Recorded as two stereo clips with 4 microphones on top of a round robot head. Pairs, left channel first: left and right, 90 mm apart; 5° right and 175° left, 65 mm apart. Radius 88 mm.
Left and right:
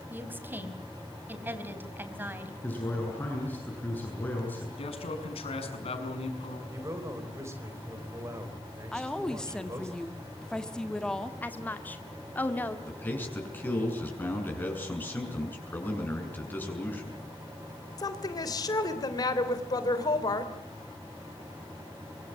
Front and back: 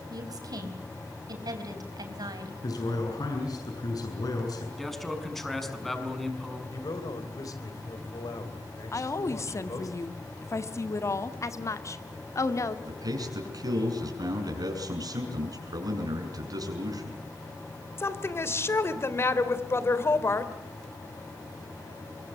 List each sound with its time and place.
0.1 s a woman speaking: 160° right, 4 m
2.6 s a man speaking: 15° left, 6.5 m
4.8 s a man speaking: 85° left, 6 m
6.7 s a man speaking: 30° right, 4 m
8.9 s a woman speaking: 10° left, 1.7 m
11.4 s a woman speaking: 20° left, 1.8 m
12.9 s a man speaking: 160° left, 6.5 m
18.0 s a woman speaking: 45° left, 3 m